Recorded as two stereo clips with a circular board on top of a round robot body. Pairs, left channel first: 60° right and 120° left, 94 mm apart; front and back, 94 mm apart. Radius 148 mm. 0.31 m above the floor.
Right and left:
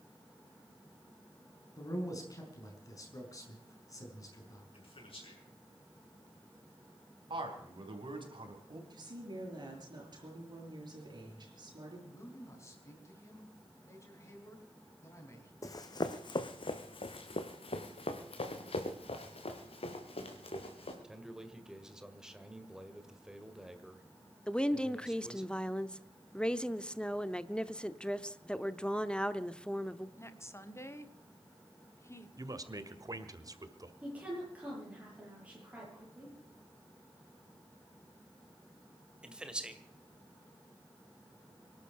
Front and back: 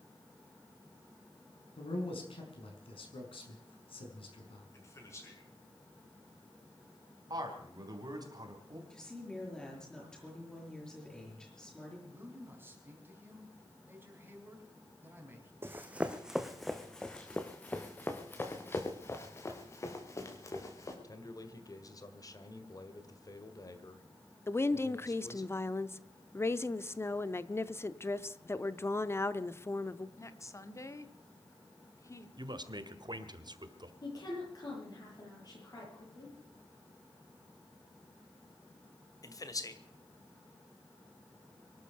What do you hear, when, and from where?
1.8 s a man speaking: 10° right, 5 m
4.7 s a man speaking: 60° right, 6.5 m
7.3 s a man speaking: 140° left, 4 m
8.9 s a woman speaking: 80° left, 7 m
12.1 s a man speaking: 115° right, 5 m
15.6 s running footsteps: 115° right, 1.1 m; by 20.9 s 55° right, 3.5 m
21.0 s a man speaking: 40° left, 2.0 m
24.5 s a woman speaking: 10° left, 0.9 m
30.2 s a woman speaking: 25° right, 1.6 m
32.4 s a man speaking: 160° left, 1.8 m
34.0 s a woman speaking: 45° left, 8.5 m
39.2 s a man speaking: 40° left, 2.0 m